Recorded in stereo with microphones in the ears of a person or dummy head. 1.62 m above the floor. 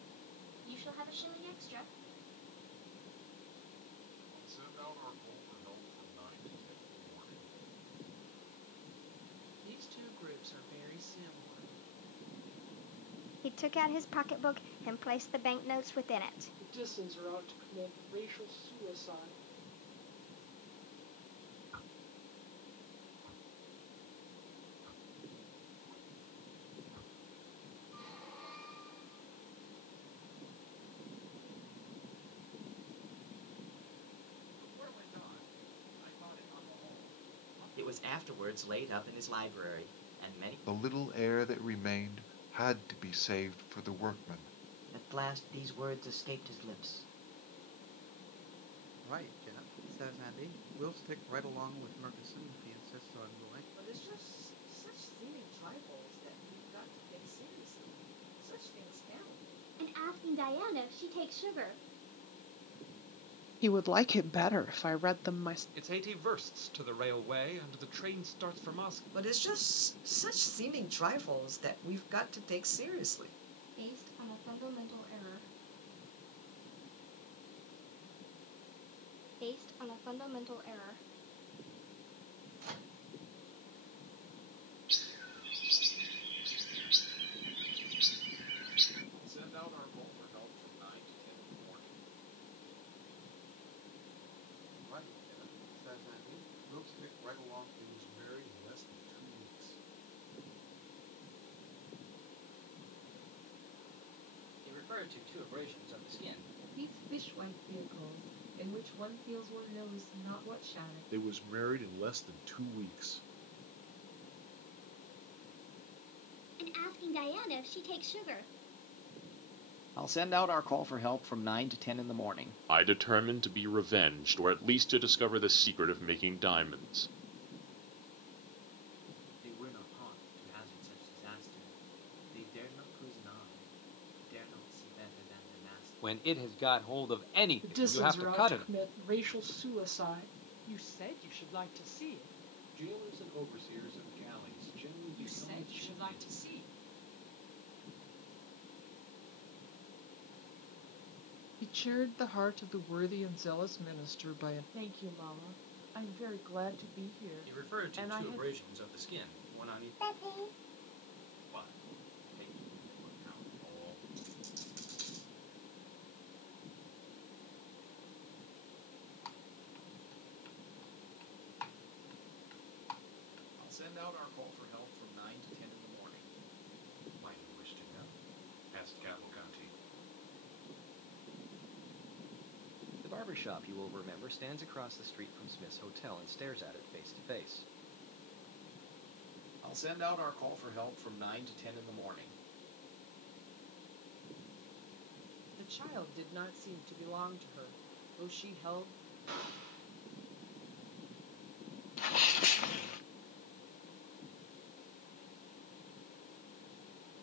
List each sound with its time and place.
0.6 s a woman speaking: 70° right (ahead or behind), 4 m
4.3 s a man speaking: 30° right (ahead or behind), 5.5 m
9.6 s a woman speaking: 75° right (ahead or behind), 2.5 m
13.4 s a woman speaking: 55° left (ahead or behind), 0.6 m
16.6 s a woman speaking: 25° right (ahead or behind), 4.5 m
21.7 s a whoosh: 20° right (ahead or behind), 4.5 m
27.9 s a squeak: centre (ahead or behind), 1.9 m
34.6 s a man speaking: 55° right (ahead or behind), 4.5 m
37.8 s a man speaking: 85° right, 1.7 m
40.7 s a man speaking: 50° left (ahead or behind), 0.6 m
44.9 s a man speaking: 15° right (ahead or behind), 1.5 m
49.0 s a man speaking: 45° right (ahead or behind), 0.7 m
53.7 s a woman speaking: 45° right (ahead or behind), 3.5 m
59.8 s a woman speaking: 70° right (ahead or behind), 1.0 m
63.6 s a woman speaking: 20° left (ahead or behind), 0.6 m
65.8 s a man speaking: 65° right (ahead or behind), 1.2 m
69.1 s a woman speaking: 85° right, 1.5 m
73.8 s a woman speaking: 75° right (ahead or behind), 1.5 m
79.4 s a woman speaking: centre (ahead or behind), 2.5 m
82.6 s a microwave: 50° right (ahead or behind), 1.5 m
84.9 s a bird: 30° right (ahead or behind), 6 m
89.1 s a man speaking: 35° right (ahead or behind), 5 m
94.8 s a man speaking: 20° right (ahead or behind), 3.5 m
97.8 s a man speaking: 60° right (ahead or behind), 3.5 m
104.7 s a man speaking: 30° right (ahead or behind), 5 m
106.8 s a woman speaking: 50° right (ahead or behind), 3 m
111.1 s a man speaking: 55° right (ahead or behind), 1.0 m
116.6 s a woman speaking: 40° left (ahead or behind), 1.6 m
120.0 s a man speaking: 20° left (ahead or behind), 0.6 m
122.7 s a man speaking: 25° right (ahead or behind), 0.6 m
129.4 s a man speaking: 55° left (ahead or behind), 3 m
136.0 s a man speaking: 30° left (ahead or behind), 0.7 m
137.6 s a woman speaking: 65° right (ahead or behind), 2 m
140.7 s a woman speaking: 45° left (ahead or behind), 0.5 m
142.8 s a man speaking: 40° right (ahead or behind), 5 m
145.2 s a woman speaking: 75° right (ahead or behind), 3 m
151.6 s a woman speaking: 70° left (ahead or behind), 0.7 m
154.7 s a woman speaking: 20° right (ahead or behind), 1.6 m
157.5 s a man speaking: 85° right, 1.8 m
160.0 s a child speaking: 15° left (ahead or behind), 0.7 m
161.5 s a man speaking: 20° right (ahead or behind), 4 m
164.2 s a dropped coin: 60° right (ahead or behind), 4.5 m
169.2 s typing on a keyboard: 15° left (ahead or behind), 1.4 m
173.6 s a man speaking: 55° right (ahead or behind), 2 m
177.2 s a man speaking: 70° right (ahead or behind), 3.5 m
183.0 s a man speaking: 15° right (ahead or behind), 0.7 m
189.6 s a man speaking: 60° right (ahead or behind), 4 m
195.6 s a woman speaking: 40° right (ahead or behind), 1.2 m
199.3 s a gunshot: 55° right (ahead or behind), 1.9 m
202.0 s a sneeze: 40° left (ahead or behind), 0.7 m